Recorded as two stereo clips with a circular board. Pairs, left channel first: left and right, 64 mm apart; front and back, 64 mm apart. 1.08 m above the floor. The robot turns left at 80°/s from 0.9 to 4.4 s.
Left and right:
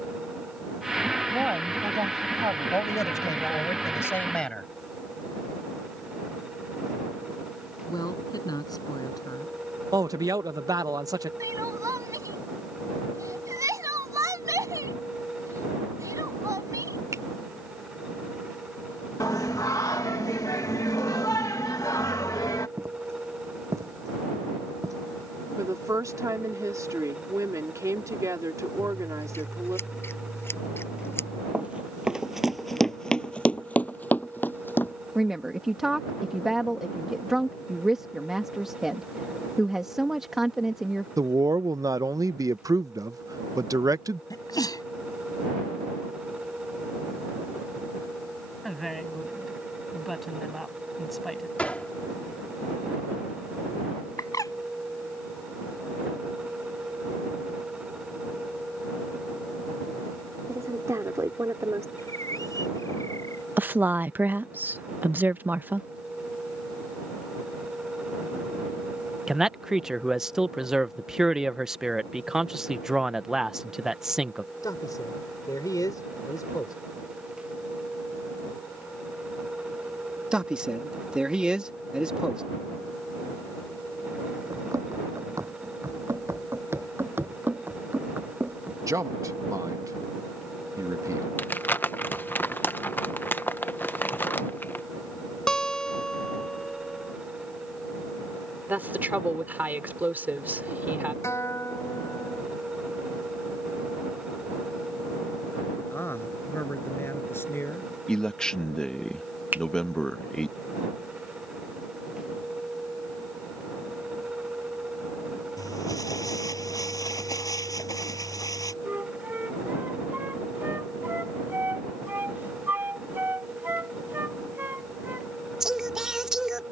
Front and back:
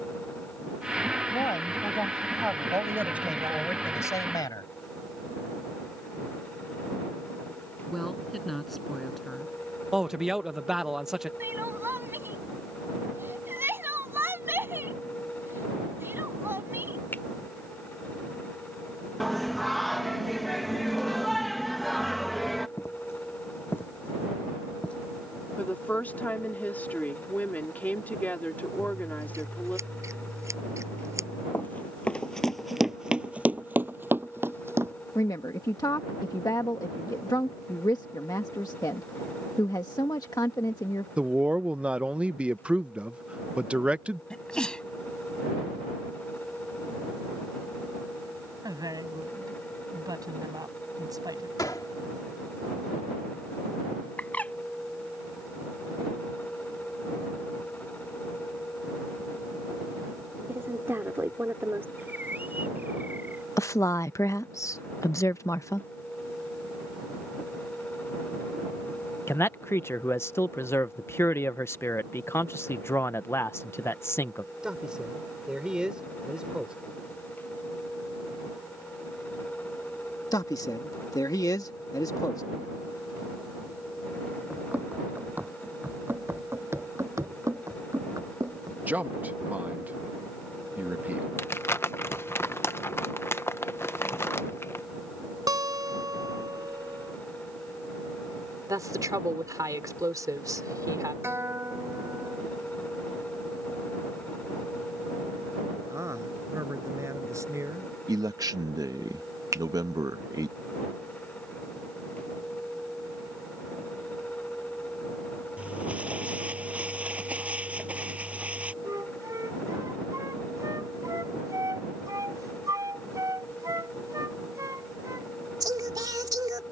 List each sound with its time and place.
1.3 s a woman speaking: 5° right; by 3.7 s 160° left
2.7 s a man speaking: 145° left; by 4.7 s 10° left
7.9 s a woman speaking: 90° left
9.9 s a man speaking: 100° right
11.4 s crying: 125° right
17.1 s a finger snap: 55° right
19.2 s singing: 90° left
22.8 s footsteps: 45° right; by 25.0 s 75° right
25.6 s a woman speaking: 60° right
28.8 s scissors: 140° left
31.5 s running footsteps: 40° right; by 34.9 s 140° left
35.1 s a woman speaking: 10° right
41.2 s a man speaking: 110° right
44.3 s a sneeze: 75° left
48.6 s a woman speaking: straight behind
51.6 s a gunshot: 20° left
54.2 s a bird: 65° left
60.5 s a woman speaking: 130° right
62.0 s a bird: 120° left
63.6 s a woman speaking: 35° right
69.3 s a man speaking: 15° right
74.6 s a man speaking: 105° left
80.3 s a man speaking: 15° right
84.5 s running footsteps: 115° right; by 88.8 s 160° right
88.9 s a man speaking: 120° right
91.4 s crumpling: 40° left
95.5 s a guitar: 170° left
98.7 s a woman speaking: 155° right
101.2 s a guitar: 130° left
105.9 s a man speaking: 140° left
108.1 s a man speaking: 165° left
109.5 s a finger snap: 150° right
115.6 s crumpling: 110° left
118.8 s a flute: 150° right
125.6 s singing: 170° right